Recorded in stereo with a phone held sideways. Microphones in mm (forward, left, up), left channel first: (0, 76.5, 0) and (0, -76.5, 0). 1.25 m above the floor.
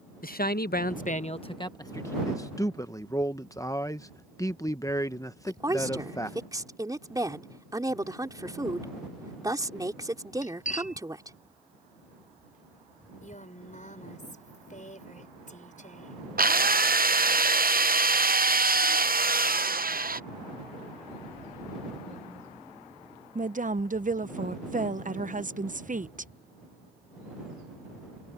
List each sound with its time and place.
0.2 s a man speaking: 70° left (ahead or behind); by 2.1 s 20° left (ahead or behind)
2.2 s a man speaking: 20° left (ahead or behind)
5.5 s a woman speaking: 25° right (ahead or behind)
10.4 s cutlery clinking: 55° left (ahead or behind)
13.2 s a woman speaking: 55° left (ahead or behind)
16.4 s a drill: 70° right (ahead or behind)
23.4 s a woman speaking: 60° right (ahead or behind)